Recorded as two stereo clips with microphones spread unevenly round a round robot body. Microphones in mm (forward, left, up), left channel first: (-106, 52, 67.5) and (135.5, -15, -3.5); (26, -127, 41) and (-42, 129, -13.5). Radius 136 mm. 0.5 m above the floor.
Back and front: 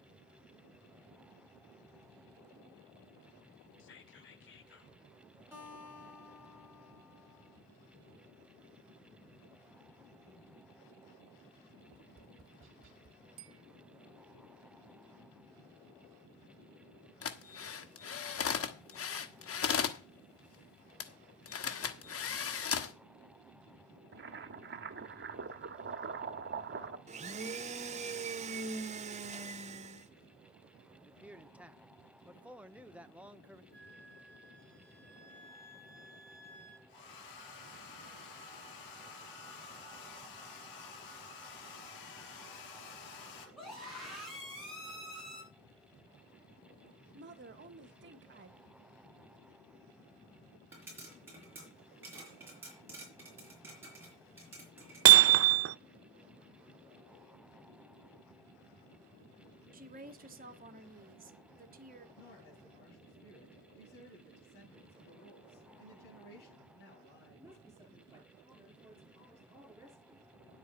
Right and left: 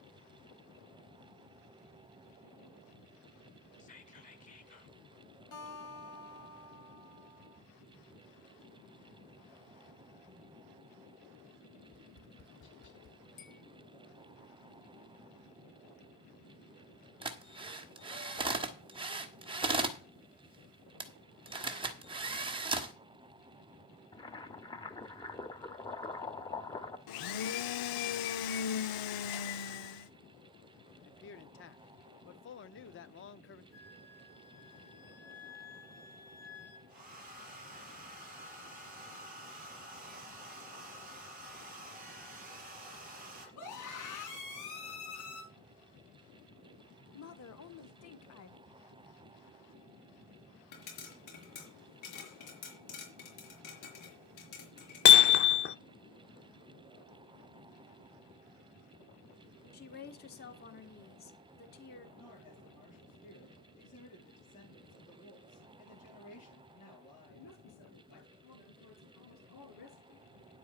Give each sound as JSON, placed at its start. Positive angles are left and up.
{"t": 3.8, "sound": "whispering", "azimuth_deg": -145, "distance_m": 1.9}
{"t": 5.5, "sound": "a guitar", "azimuth_deg": -100, "distance_m": 8.0}
{"t": 11.8, "sound": "tapping", "azimuth_deg": -60, "distance_m": 0.9}
{"t": 13.4, "sound": "a bell", "azimuth_deg": -15, "distance_m": 0.8}
{"t": 17.2, "sound": "a drill", "azimuth_deg": 145, "distance_m": 1.5}
{"t": 24.1, "sound": "boiling", "azimuth_deg": 5, "distance_m": 1.1}
{"t": 27.1, "sound": "a blender", "azimuth_deg": -70, "distance_m": 0.8}
{"t": 31.0, "sound": "a man speaking", "azimuth_deg": -60, "distance_m": 0.7}
{"t": 33.7, "sound": "a flute", "azimuth_deg": -110, "distance_m": 5.0}
{"t": 36.9, "sound": "a hair dryer", "azimuth_deg": 165, "distance_m": 4.0}
{"t": 43.6, "sound": "a scream", "azimuth_deg": -105, "distance_m": 7.0}
{"t": 47.1, "sound": "a woman speaking", "azimuth_deg": -35, "distance_m": 1.4}
{"t": 50.7, "sound": "a pop", "azimuth_deg": -95, "distance_m": 5.5}
{"t": 55.0, "sound": "hammering", "azimuth_deg": -15, "distance_m": 0.6}
{"t": 59.7, "sound": "a woman speaking", "azimuth_deg": -20, "distance_m": 1.7}
{"t": 62.2, "sound": "a woman speaking", "azimuth_deg": -145, "distance_m": 9.5}
{"t": 67.3, "sound": "a woman speaking", "azimuth_deg": -100, "distance_m": 9.0}